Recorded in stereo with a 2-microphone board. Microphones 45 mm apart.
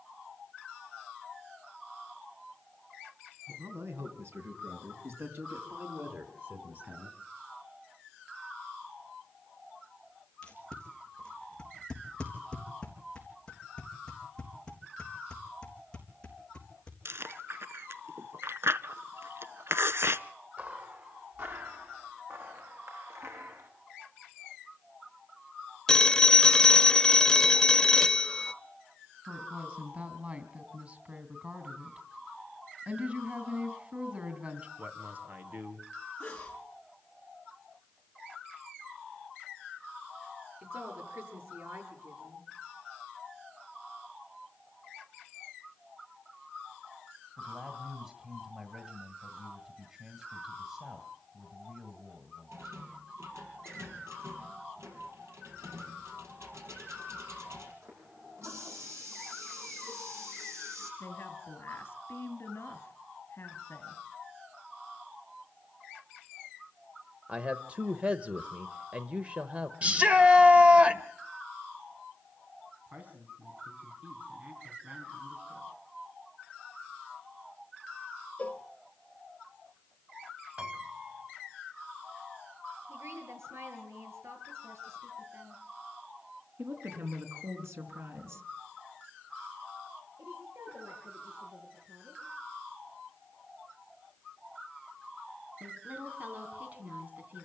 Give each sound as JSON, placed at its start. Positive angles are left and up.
{"t": 3.5, "sound": "a man speaking", "side_deg": -65, "distance_m": 4.0}
{"t": 10.4, "sound": "tape being pulled", "side_deg": 20, "distance_m": 3.5}
{"t": 17.1, "sound": "chewing", "side_deg": -70, "distance_m": 0.7}
{"t": 20.6, "sound": "footsteps", "side_deg": -40, "distance_m": 2.5}
{"t": 25.9, "sound": "a phone ringing", "side_deg": 10, "distance_m": 0.6}
{"t": 29.3, "sound": "a woman speaking", "side_deg": -30, "distance_m": 3.0}
{"t": 34.8, "sound": "a man speaking", "side_deg": -45, "distance_m": 2.0}
{"t": 36.2, "sound": "a sneeze", "side_deg": 25, "distance_m": 5.5}
{"t": 40.6, "sound": "a woman speaking", "side_deg": -60, "distance_m": 6.5}
{"t": 47.4, "sound": "a man speaking", "side_deg": -15, "distance_m": 2.0}
{"t": 52.5, "sound": "a rattle", "side_deg": -85, "distance_m": 4.5}
{"t": 57.8, "sound": "a running tap", "side_deg": -85, "distance_m": 9.5}
{"t": 61.0, "sound": "a woman speaking", "side_deg": 60, "distance_m": 2.5}
{"t": 67.3, "sound": "a man speaking", "side_deg": -30, "distance_m": 0.9}
{"t": 69.8, "sound": "a shout", "side_deg": -30, "distance_m": 1.5}
{"t": 72.9, "sound": "a man speaking", "side_deg": -40, "distance_m": 3.5}
{"t": 78.4, "sound": "a cowbell", "side_deg": 30, "distance_m": 1.0}
{"t": 80.6, "sound": "a piano", "side_deg": -30, "distance_m": 2.5}
{"t": 82.9, "sound": "a woman speaking", "side_deg": -75, "distance_m": 6.5}
{"t": 86.6, "sound": "a woman speaking", "side_deg": -65, "distance_m": 4.0}
{"t": 90.2, "sound": "a woman speaking", "side_deg": -80, "distance_m": 5.5}
{"t": 95.6, "sound": "a woman speaking", "side_deg": -40, "distance_m": 4.0}